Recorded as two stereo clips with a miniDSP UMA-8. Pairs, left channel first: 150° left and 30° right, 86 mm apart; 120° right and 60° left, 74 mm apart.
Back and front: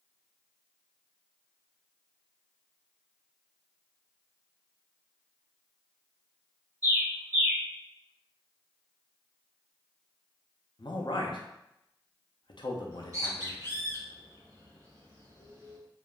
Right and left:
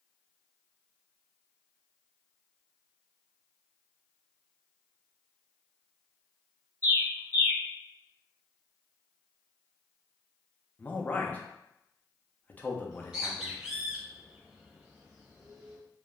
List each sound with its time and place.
6.8 s a bird: 25° left, 1.1 m
10.8 s a man speaking: 170° left, 0.6 m
12.9 s a bird: 15° right, 0.8 m